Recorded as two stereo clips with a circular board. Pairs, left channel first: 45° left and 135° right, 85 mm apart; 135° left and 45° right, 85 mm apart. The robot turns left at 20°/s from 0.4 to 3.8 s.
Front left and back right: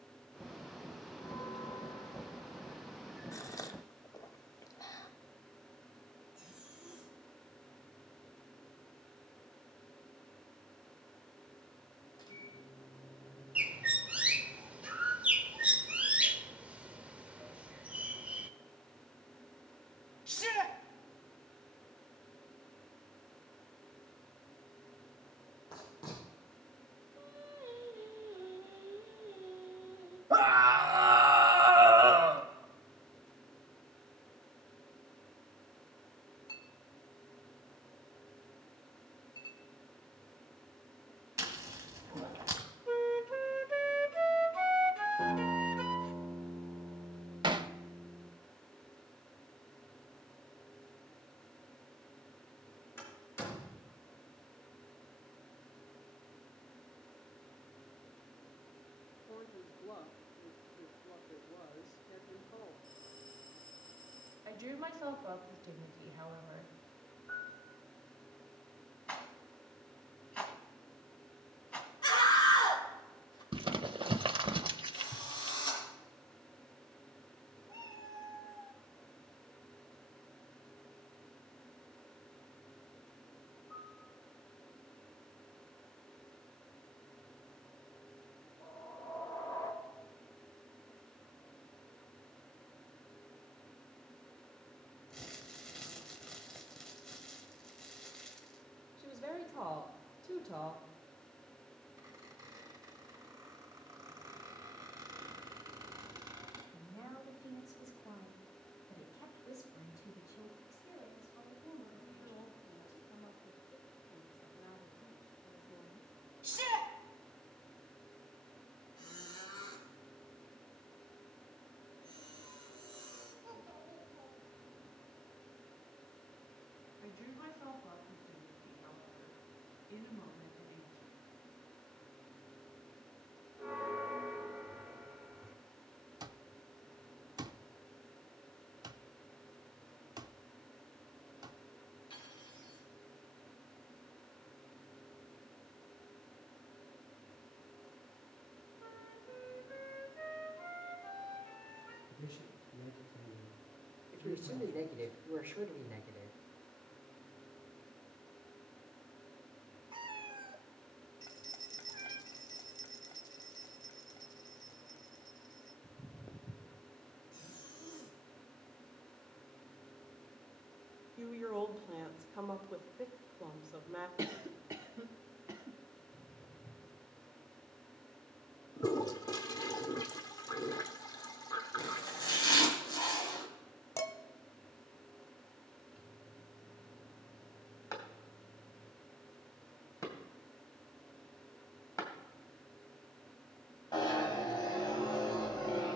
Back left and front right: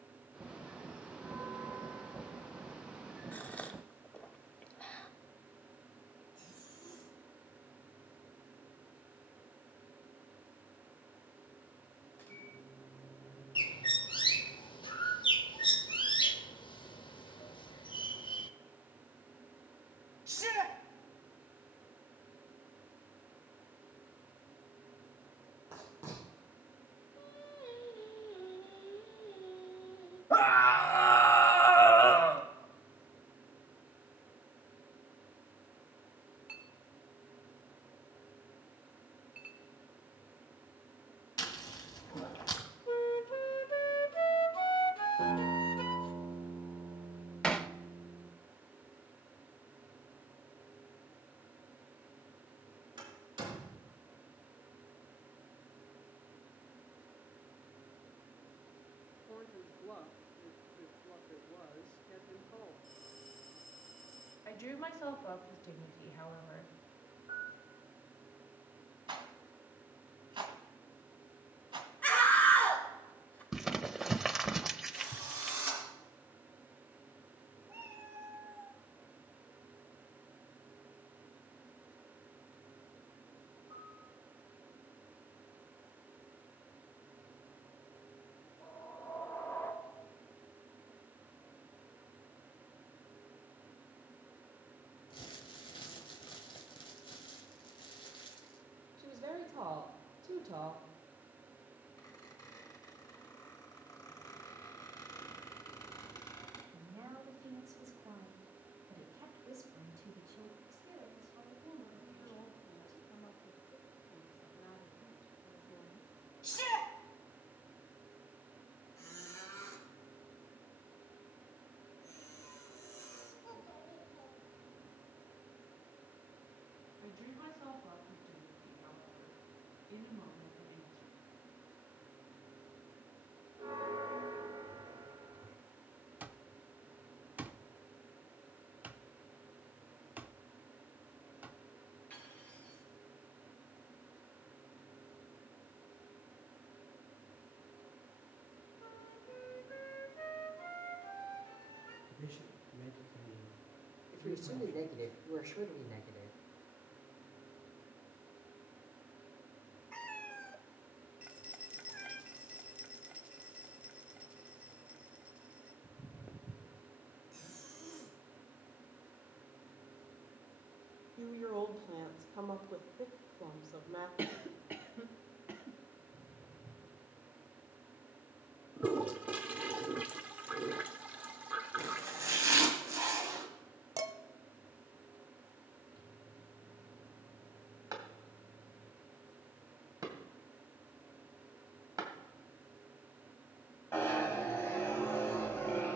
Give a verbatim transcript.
Thornton's bluff, if this bluff it was, had been called. I drew myself up with dignity, however. Very tall, too tall. And now the phoenix was quiet, but it kept whispering to the children. Experience from the eighteen-year-old pair to come up with quick hints at rather deep punchlines. Shit! I drew myself up with dignity, however, in a moment of emotion. If we assume the negative, you are sure to be negative. Few-year-old plants come up with thick clumps of matter.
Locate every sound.
1.2 s a bell: 35° left, 6 m; by 3.3 s 10° right, 6 m
3.3 s a gasp: 75° left, 0.7 m; by 5.1 s 65° left, 0.7 m
6.3 s a zipper: 145° left, 2.5 m
12.1 s a microwave: 70° left, 2 m
13.6 s a bird: 150° left, 0.6 m
20.3 s a shout: 30° right, 0.9 m
25.7 s writing: 15° left, 5 m
27.2 s singing: 165° left, 2 m
30.3 s a scream: 175° right, 2.5 m
36.5 s a clink: 30° left, 1.2 m
41.4 s chewing: 175° left, 1.7 m
42.9 s a flute: 145° left, 0.6 m
45.2 s a guitar: 5° left, 5.5 m
47.4 s hammering: 150° right, 0.9 m
53.0 s a door slam: 15° right, 4 m
59.3 s a woman speaking: 60° left, 0.9 m
62.8 s a bell: 45° left, 2.0 m
64.5 s a woman speaking: straight behind, 2.5 m
67.3 s a piano: 25° right, 4.5 m
69.1 s a rattle: 30° right, 1.9 m
72.0 s a scream: 65° left, 3 m
73.5 s crumpling: 130° right, 0.7 m
74.9 s a drill: 20° left, 4.5 m
77.7 s a cat meowing: 15° left, 2 m
83.7 s a piano: straight ahead, 7 m
88.6 s a whoosh: 80° left, 1.2 m
95.1 s crumpling: 130° left, 1.4 m
99.0 s a woman speaking: 35° right, 1.3 m
102.0 s a squeak: 175° left, 3 m
106.7 s a woman speaking: 5° left, 3.5 m
110.6 s a woman speaking: straight ahead, 4 m
112.0 s a woman speaking: 95° left, 3.5 m
116.4 s a shout: 165° left, 2.5 m
119.0 s a squeak: 80° left, 3 m
123.4 s a child speaking: 170° left, 3.5 m
127.0 s a woman speaking: 5° right, 4.5 m
133.6 s a bell: 55° right, 1.9 m
136.2 s an alarm clock: 115° right, 0.5 m
142.1 s cutlery clinking: 60° left, 5 m
148.8 s a flute: 115° left, 4 m
152.1 s a man speaking: 20° left, 4 m
154.1 s a man speaking: 75° right, 1.7 m
159.9 s a cat meowing: 150° right, 0.5 m
161.2 s keys jangling: 25° left, 0.7 m
165.8 s footsteps: 150° left, 0.7 m; by 166.9 s 5° left, 1.1 m
167.3 s a zipper: 50° left, 2.5 m
171.2 s a woman speaking: 55° right, 1.4 m
174.2 s a cough: 100° right, 0.9 m
176.0 s footsteps: 20° left, 3.5 m; by 177.1 s 25° left, 2.5 m
178.8 s a toilet flushing: 25° left, 1.0 m
181.8 s chopping: 10° left, 2.5 m
184.0 s dishes clattering: 5° right, 0.9 m
186.0 s a microwave: 40° right, 3 m
187.9 s a clap: 5° right, 2.5 m
193.9 s a zipper: 75° left, 2.5 m